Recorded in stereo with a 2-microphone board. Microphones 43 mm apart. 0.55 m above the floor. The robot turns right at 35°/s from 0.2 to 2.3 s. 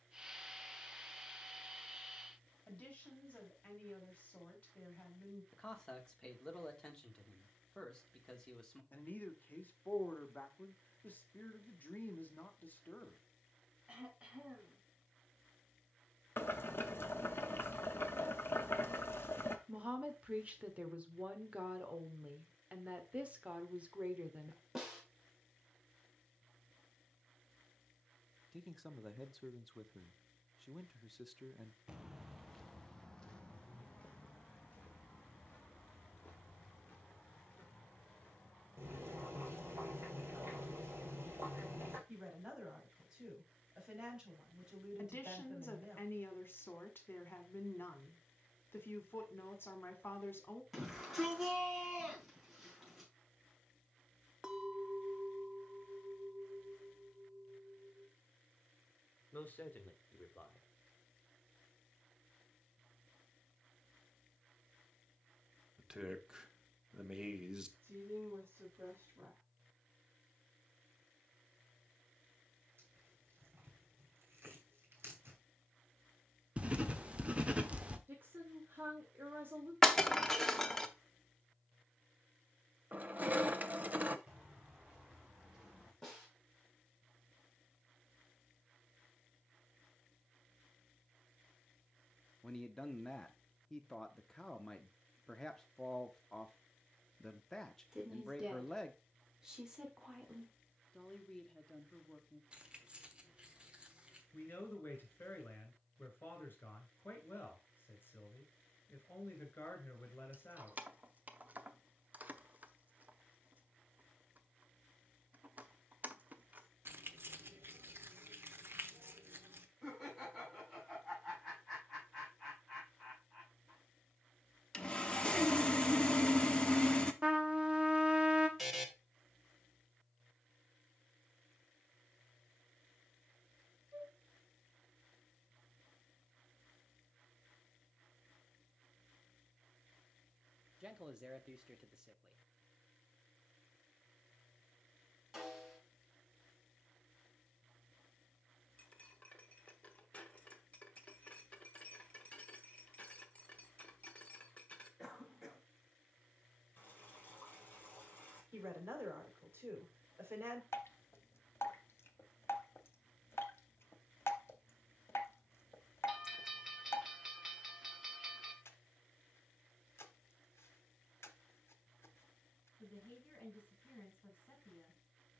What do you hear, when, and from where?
2.7 s a woman speaking: 30° left (ahead or behind), 2.5 m
5.5 s a man speaking: 15° left (ahead or behind), 1.6 m
8.9 s a man speaking: 45° left (ahead or behind), 1.1 m
13.9 s throat clearing: 25° right (ahead or behind), 2 m
16.4 s boiling: 65° left (ahead or behind), 0.9 m
19.7 s a woman speaking: 35° right (ahead or behind), 1.4 m
24.8 s a snare drum: 15° right (ahead or behind), 2 m
28.5 s a man speaking: 5° right (ahead or behind), 0.6 m
31.9 s footsteps: 20° right (ahead or behind), 0.6 m; by 39.8 s 40° left (ahead or behind), 4 m
38.8 s boiling: 75° right (ahead or behind), 3 m
42.1 s a woman speaking: 20° right (ahead or behind), 3 m
45.0 s a woman speaking: 60° left (ahead or behind), 1.5 m
50.7 s a shout: 5° right (ahead or behind), 4.5 m
54.4 s a clink: 20° right (ahead or behind), 0.6 m
59.3 s a man speaking: 40° left (ahead or behind), 1.2 m
65.8 s a man speaking: 15° right (ahead or behind), 1.0 m
67.8 s a woman speaking: 65° right (ahead or behind), 3 m
72.8 s tearing paper: 70° right (ahead or behind), 3 m
76.6 s writing: 30° right (ahead or behind), 0.8 m
78.1 s a woman speaking: 55° right (ahead or behind), 2 m
79.8 s breaking glass: 10° left (ahead or behind), 1.0 m
82.9 s crushing: 40° right (ahead or behind), 0.7 m
84.3 s footsteps: 20° right (ahead or behind), 4.5 m; by 85.9 s 10° right (ahead or behind), 4.5 m
86.0 s a snare drum: 5° left (ahead or behind), 4.5 m
92.4 s a man speaking: 10° left (ahead or behind), 0.6 m
97.9 s a woman speaking: 15° right (ahead or behind), 1.6 m
100.9 s a woman speaking: 15° left (ahead or behind), 1.2 m
102.5 s keys jangling: 25° right (ahead or behind), 1.1 m
104.3 s a man speaking: 50° left (ahead or behind), 3 m
110.3 s keys jangling: 40° right (ahead or behind), 0.8 m
116.8 s keys jangling: 65° right (ahead or behind), 0.8 m
119.8 s laughter: centre (ahead or behind), 3.5 m
124.7 s sawing: 25° left (ahead or behind), 0.8 m
127.2 s a trumpet: 25° right (ahead or behind), 1.2 m
128.6 s a buzzer: 5° right (ahead or behind), 1.5 m
133.9 s a flute: 50° right (ahead or behind), 1.2 m
140.8 s a man speaking: 20° right (ahead or behind), 0.7 m
145.3 s a snare drum: 10° right (ahead or behind), 4 m
148.8 s cutlery clinking: 30° left (ahead or behind), 1.0 m
155.0 s a cough: 5° right (ahead or behind), 5 m
156.8 s boiling: 40° left (ahead or behind), 3 m
158.5 s a woman speaking: 70° right (ahead or behind), 2 m
160.7 s dripping: 75° left (ahead or behind), 0.9 m
166.1 s a bell: 10° right (ahead or behind), 1.6 m
168.7 s breathing: 85° left, 1.0 m
172.8 s a woman speaking: 45° left (ahead or behind), 3.5 m